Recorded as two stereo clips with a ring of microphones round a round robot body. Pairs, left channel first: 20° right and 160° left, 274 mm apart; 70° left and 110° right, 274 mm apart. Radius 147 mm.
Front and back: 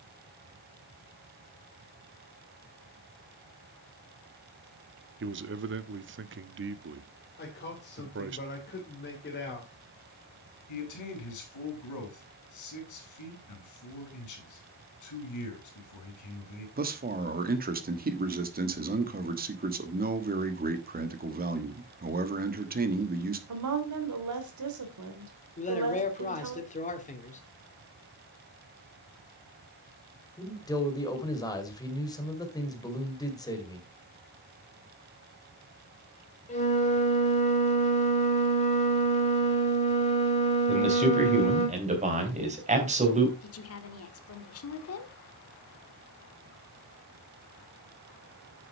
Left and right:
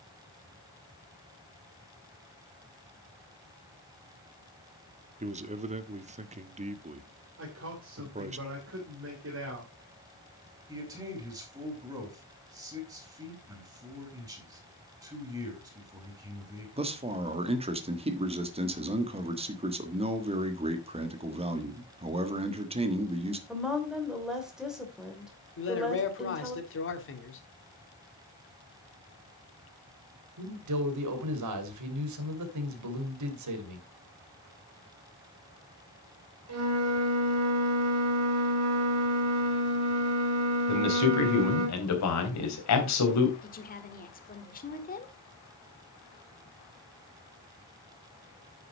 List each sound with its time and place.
5.2 s a man speaking: 170° right, 0.9 m
7.4 s a man speaking: 75° right, 3 m
10.7 s a man speaking: 35° right, 4.5 m
16.8 s a man speaking: 170° right, 1.4 m
23.5 s a woman speaking: 160° left, 3 m
25.6 s a man speaking: 35° left, 2 m
30.4 s a man speaking: 100° right, 2.5 m
36.5 s a flute: 90° right, 3 m
40.7 s a man speaking: 90° left, 3.5 m
43.4 s a woman speaking: 10° left, 1.6 m